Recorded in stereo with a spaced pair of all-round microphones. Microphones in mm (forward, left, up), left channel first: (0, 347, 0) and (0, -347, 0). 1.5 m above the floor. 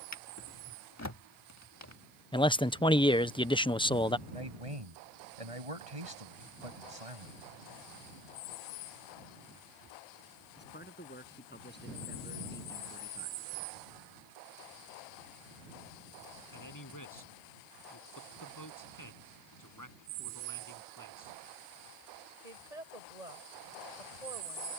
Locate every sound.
0.1 s a drawer: 25° left (ahead or behind)
2.3 s a man speaking: 10° left (ahead or behind)
4.3 s a man speaking: 50° right (ahead or behind)
10.6 s a man speaking: 15° left (ahead or behind)
16.5 s a man speaking: 25° left (ahead or behind)
22.4 s a woman speaking: 65° right (ahead or behind)